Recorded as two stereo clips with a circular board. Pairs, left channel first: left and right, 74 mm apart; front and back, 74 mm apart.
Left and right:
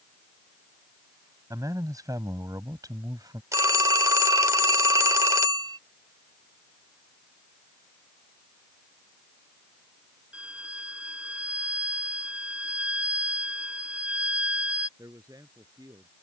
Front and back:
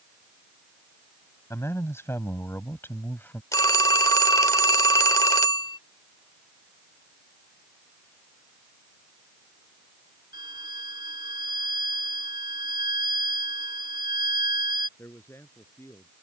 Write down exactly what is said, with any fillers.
A man and his family were about to move from There was ample field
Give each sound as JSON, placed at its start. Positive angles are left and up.
{"t": 1.5, "sound": "a man speaking", "azimuth_deg": -50}
{"t": 3.5, "sound": "a phone ringing", "azimuth_deg": -45}
{"t": 10.3, "sound": "a violin", "azimuth_deg": -165}
{"t": 15.0, "sound": "a man speaking", "azimuth_deg": -55}